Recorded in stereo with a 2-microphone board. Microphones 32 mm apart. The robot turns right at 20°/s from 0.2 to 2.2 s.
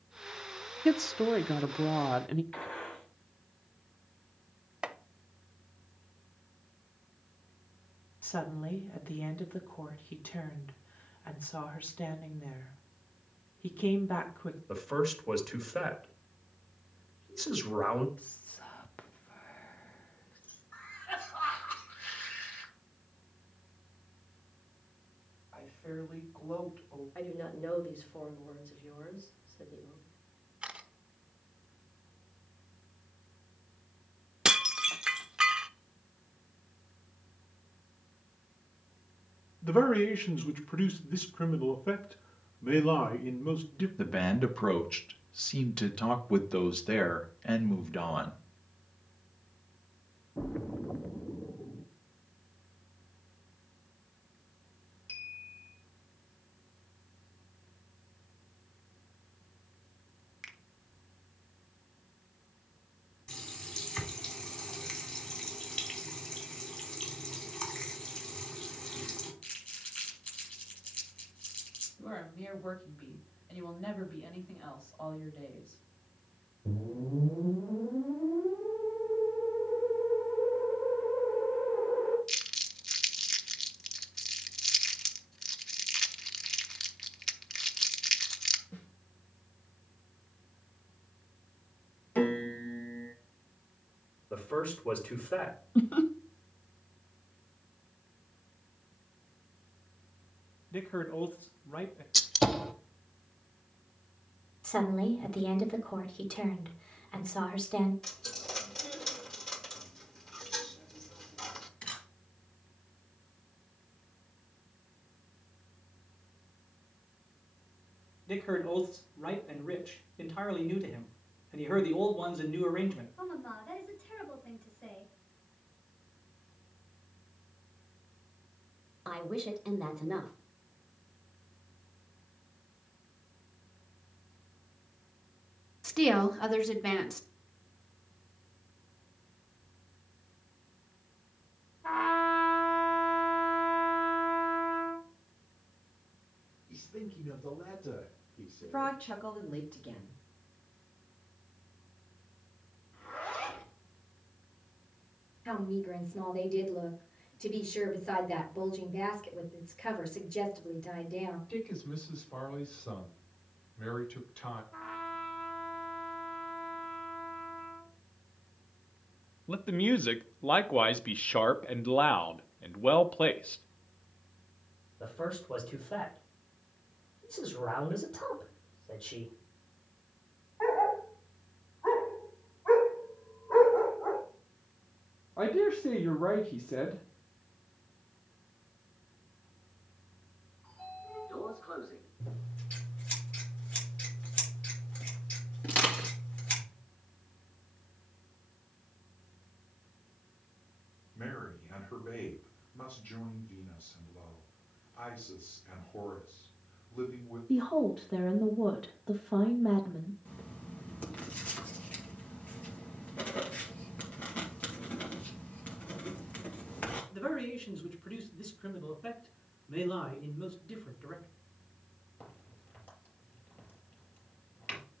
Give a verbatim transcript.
His story got abroad, and he Suddenly, at the end of the court, he turned and saw her standing there. He came back quick. The first was too fat. This is round. Sup first. I fairly gloat over. I do not know these foreign words of yours, said the ogre. The variations which produce this criminal effect may lie in most different... The band approached, seemed to talk with those there, and moved on. You are a mere working bee, and you will never be anything else all your days. The first was too fat. Dick heard oaths right there. Suddenly, at the end of the court, he turned and saw her stand. Dick heard oaths ripe and rich, entirely new to him, and he heard the old ones in new arrangement. Oh, Mamma, that is a terrible thing to say. I wish it, and that's enough. Still, others advanced. He's thinking of the letter, he said. Frog chuckled and leaped again. How meager and small they did look. To be sure, beside that bulging basket with its cover suggestively tied down. Dick is Missus Farley's son. Mary took time. Let the music likewise be sharp and loud and well placed. The first was too fat. He's as round as a tub, said she. I dare say you're right, he said. Doors closing. Mary and her babe must join Venus and Love, Isis and Horus, living with... Behold there in the wood the fine madman. The variations which produce this criminal effect may lie in most different directions.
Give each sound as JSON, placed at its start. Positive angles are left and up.
{"t": 0.8, "sound": "a woman speaking", "side_deg": -10, "distance_m": 0.7}
{"t": 2.5, "sound": "a gunshot", "side_deg": 40, "distance_m": 4.5}
{"t": 4.8, "sound": "chopping", "side_deg": -35, "distance_m": 0.6}
{"t": 8.2, "sound": "a woman speaking", "side_deg": 75, "distance_m": 1.8}
{"t": 14.7, "sound": "a man speaking", "side_deg": 5, "distance_m": 1.8}
{"t": 18.2, "sound": "whispering", "side_deg": 55, "distance_m": 0.9}
{"t": 20.7, "sound": "a cough", "side_deg": 80, "distance_m": 4.0}
{"t": 25.5, "sound": "a woman speaking", "side_deg": 70, "distance_m": 5.5}
{"t": 27.1, "sound": "a woman speaking", "side_deg": 85, "distance_m": 2.5}
{"t": 30.6, "sound": "a camera shutter", "side_deg": -35, "distance_m": 1.1}
{"t": 34.5, "sound": "dishes clattering", "side_deg": -25, "distance_m": 0.5}
{"t": 39.6, "sound": "a man speaking", "side_deg": 80, "distance_m": 2.0}
{"t": 44.0, "sound": "a man speaking", "side_deg": 35, "distance_m": 1.4}
{"t": 50.4, "sound": "a splash", "side_deg": 35, "distance_m": 0.7}
{"t": 55.1, "sound": "a clink", "side_deg": 80, "distance_m": 1.9}
{"t": 60.4, "sound": "a finger snap", "side_deg": 5, "distance_m": 1.2}
{"t": 63.3, "sound": "a running tap", "side_deg": 25, "distance_m": 2.5}
{"t": 69.4, "sound": "crumpling", "side_deg": 40, "distance_m": 6.5}
{"t": 72.0, "sound": "a woman speaking", "side_deg": 45, "distance_m": 6.0}
{"t": 76.7, "sound": "a whoosh", "side_deg": 50, "distance_m": 4.5}
{"t": 82.3, "sound": "crumpling", "side_deg": 15, "distance_m": 0.8}
{"t": 88.7, "sound": "a snare drum", "side_deg": 70, "distance_m": 2.5}
{"t": 92.2, "sound": "a piano", "side_deg": 80, "distance_m": 1.9}
{"t": 94.3, "sound": "a man speaking", "side_deg": 65, "distance_m": 3.0}
{"t": 95.8, "sound": "laughter", "side_deg": 65, "distance_m": 0.9}
{"t": 100.7, "sound": "a man speaking", "side_deg": 70, "distance_m": 0.9}
{"t": 102.1, "sound": "a gunshot", "side_deg": 0, "distance_m": 0.7}
{"t": 104.6, "sound": "a woman speaking", "side_deg": 35, "distance_m": 3.0}
{"t": 108.0, "sound": "a dropped coin", "side_deg": 15, "distance_m": 1.1}
{"t": 111.8, "sound": "a camera shutter", "side_deg": 40, "distance_m": 2.0}
{"t": 118.3, "sound": "a man speaking", "side_deg": 40, "distance_m": 1.7}
{"t": 123.2, "sound": "a woman speaking", "side_deg": 50, "distance_m": 6.5}
{"t": 129.1, "sound": "a woman speaking", "side_deg": 0, "distance_m": 1.7}
{"t": 135.8, "sound": "a woman speaking", "side_deg": 10, "distance_m": 1.7}
{"t": 141.8, "sound": "a trumpet", "side_deg": 40, "distance_m": 2.5}
{"t": 146.7, "sound": "a man speaking", "side_deg": 35, "distance_m": 5.5}
{"t": 148.6, "sound": "a woman speaking", "side_deg": 50, "distance_m": 3.0}
{"t": 152.9, "sound": "a zipper", "side_deg": 70, "distance_m": 3.0}
{"t": 155.4, "sound": "a woman speaking", "side_deg": 30, "distance_m": 4.5}
{"t": 161.5, "sound": "a man speaking", "side_deg": 40, "distance_m": 3.0}
{"t": 164.7, "sound": "a trumpet", "side_deg": 25, "distance_m": 1.6}
{"t": 169.5, "sound": "a man speaking", "side_deg": 45, "distance_m": 0.6}
{"t": 175.0, "sound": "a man speaking", "side_deg": 30, "distance_m": 5.5}
{"t": 180.6, "sound": "a dog barking", "side_deg": 70, "distance_m": 2.5}
{"t": 185.4, "sound": "a man speaking", "side_deg": 40, "distance_m": 1.2}
{"t": 190.6, "sound": "a sliding door", "side_deg": 50, "distance_m": 7.0}
{"t": 192.2, "sound": "scissors", "side_deg": 55, "distance_m": 5.0}
{"t": 195.6, "sound": "crushing", "side_deg": 80, "distance_m": 3.5}
{"t": 201.2, "sound": "a man speaking", "side_deg": 85, "distance_m": 4.0}
{"t": 207.5, "sound": "a woman speaking", "side_deg": 20, "distance_m": 1.4}
{"t": 210.2, "sound": "writing", "side_deg": 55, "distance_m": 2.0}
{"t": 217.1, "sound": "a man speaking", "side_deg": 30, "distance_m": 3.5}
{"t": 222.2, "sound": "a crack", "side_deg": 75, "distance_m": 4.5}